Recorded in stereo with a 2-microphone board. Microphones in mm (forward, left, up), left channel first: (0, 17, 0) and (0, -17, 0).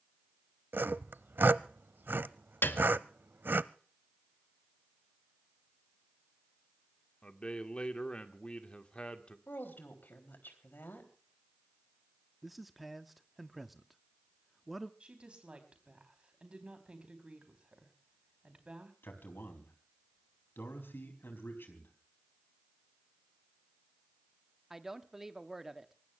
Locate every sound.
0.7 s sawing: 65° right (ahead or behind), 0.6 m
2.6 s a piano: 75° left (ahead or behind), 0.9 m
7.2 s a man speaking: 30° left (ahead or behind), 1.8 m
9.5 s a woman speaking: 65° left (ahead or behind), 3.5 m
12.4 s a man speaking: 5° right (ahead or behind), 0.8 m
15.0 s a woman speaking: 30° right (ahead or behind), 4.5 m
19.0 s a man speaking: 75° left (ahead or behind), 4 m
24.7 s a woman speaking: 10° right (ahead or behind), 1.1 m